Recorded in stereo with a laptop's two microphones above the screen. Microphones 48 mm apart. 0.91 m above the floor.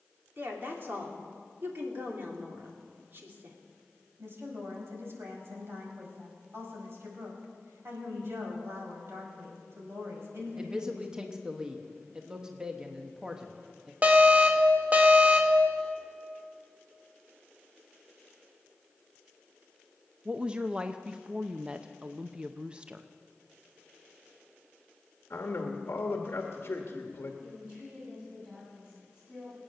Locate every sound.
0.4 s a woman speaking: 50° right (ahead or behind), 3 m
4.2 s a woman speaking: 55° right (ahead or behind), 5 m
10.6 s a man speaking: 15° right (ahead or behind), 1.0 m
14.0 s an alarm: 30° right (ahead or behind), 1.7 m
20.2 s a woman speaking: 20° right (ahead or behind), 0.6 m
25.3 s a man speaking: 60° left (ahead or behind), 1.2 m
27.4 s a woman speaking: 15° right (ahead or behind), 7.5 m